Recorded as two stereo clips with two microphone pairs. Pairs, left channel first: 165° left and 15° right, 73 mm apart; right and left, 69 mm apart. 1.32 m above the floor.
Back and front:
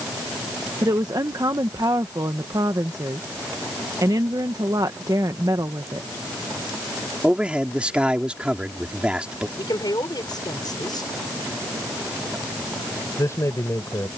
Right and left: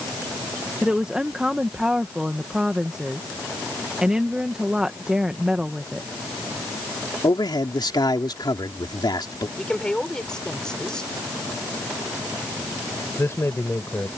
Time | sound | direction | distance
0.8 | a woman speaking | 10° left | ?
7.2 | a man speaking | 90° right | ?
9.6 | a woman speaking | 175° right | ?
13.2 | a man speaking | 145° right | ?